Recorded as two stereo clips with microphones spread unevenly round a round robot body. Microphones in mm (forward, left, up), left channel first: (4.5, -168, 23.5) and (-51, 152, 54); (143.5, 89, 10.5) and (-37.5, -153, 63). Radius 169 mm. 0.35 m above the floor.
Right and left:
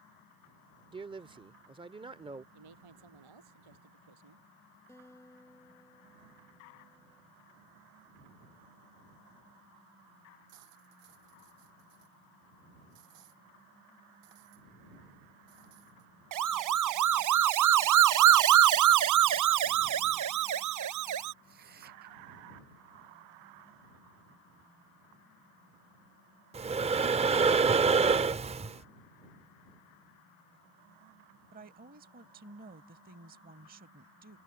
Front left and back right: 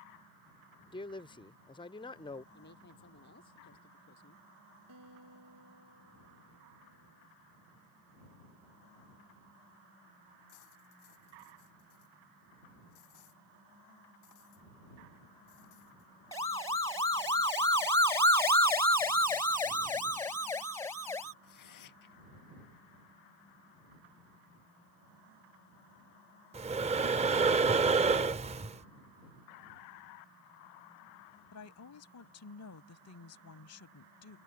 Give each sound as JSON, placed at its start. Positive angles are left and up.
{"t": 0.9, "sound": "a man speaking", "azimuth_deg": 30}
{"t": 2.5, "sound": "a woman speaking", "azimuth_deg": 115}
{"t": 4.9, "sound": "a guitar", "azimuth_deg": -160}
{"t": 10.5, "sound": "cutlery clinking", "azimuth_deg": 90}
{"t": 16.3, "sound": "a siren", "azimuth_deg": 130}
{"t": 21.4, "sound": "tearing paper", "azimuth_deg": 35}
{"t": 26.5, "sound": "breathing", "azimuth_deg": 165}
{"t": 31.5, "sound": "a woman speaking", "azimuth_deg": 35}